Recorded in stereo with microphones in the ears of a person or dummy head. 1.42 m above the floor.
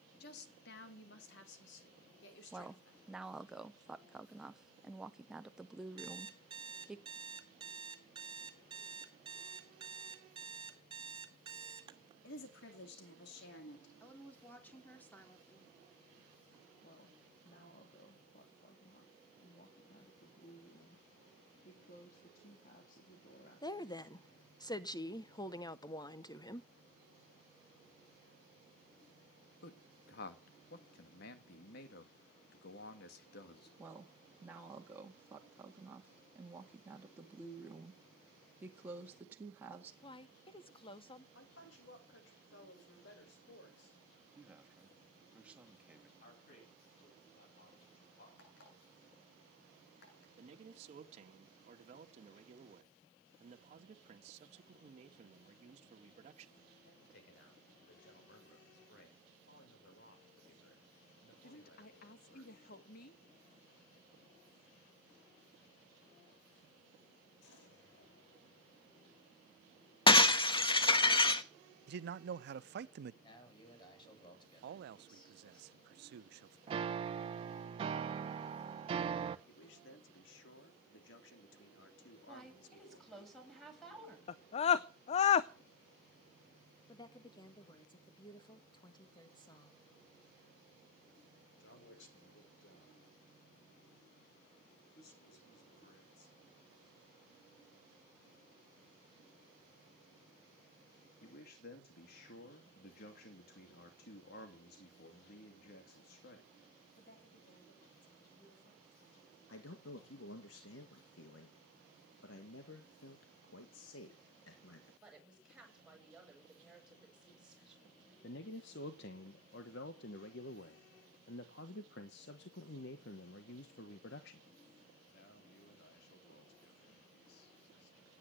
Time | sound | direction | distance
0.2 | a woman speaking | 65° left (ahead or behind) | 2.5 m
2.5 | a woman speaking | 5° right (ahead or behind) | 1.0 m
6.0 | an alarm clock | 30° right (ahead or behind) | 1.8 m
12.2 | a woman speaking | 75° left (ahead or behind) | 2.5 m
14.0 | a woman speaking | 15° left (ahead or behind) | 3.5 m
16.8 | a woman speaking | 50° left (ahead or behind) | 3 m
23.6 | a woman speaking | 20° left (ahead or behind) | 0.9 m
29.6 | a man speaking | 65° left (ahead or behind) | 2 m
33.8 | a woman speaking | 10° right (ahead or behind) | 2 m
40.0 | a woman speaking | 30° left (ahead or behind) | 1.1 m
41.4 | a woman speaking | 75° left (ahead or behind) | 7 m
44.4 | a man speaking | 5° right (ahead or behind) | 2.5 m
46.2 | a man speaking | 55° left (ahead or behind) | 8 m
48.4 | an alarm clock | 60° left (ahead or behind) | 7 m
50.4 | a man speaking | 40° right (ahead or behind) | 1.9 m
56.8 | a man speaking | 70° left (ahead or behind) | 7 m
61.4 | a woman speaking | 60° left (ahead or behind) | 1.8 m
67.4 | an explosion | 75° left (ahead or behind) | 7.5 m
70.1 | breaking glass | 30° left (ahead or behind) | 1.3 m
71.9 | a man speaking | 60° right (ahead or behind) | 0.9 m
73.2 | a man speaking | 30° left (ahead or behind) | 6 m
74.6 | a man speaking | 65° right (ahead or behind) | 0.8 m
76.7 | a piano | 30° right (ahead or behind) | 1.0 m
79.5 | a man speaking | 75° left (ahead or behind) | 3 m
82.3 | a woman speaking | 5° left (ahead or behind) | 7 m
84.3 | a scream | 40° left (ahead or behind) | 0.5 m
86.9 | a woman speaking | 20° left (ahead or behind) | 1.9 m
91.6 | a man speaking | 80° left | 5.5 m
94.9 | a man speaking | 70° left (ahead or behind) | 8 m
101.2 | a man speaking | 60° left (ahead or behind) | 2.5 m
107.0 | a woman speaking | 60° left (ahead or behind) | 8.5 m
109.5 | a man speaking | 80° left | 2 m
115.0 | a woman speaking | centre (ahead or behind) | 8.5 m
118.2 | a man speaking | 70° left (ahead or behind) | 1.3 m
125.1 | a man speaking | 70° left (ahead or behind) | 3.5 m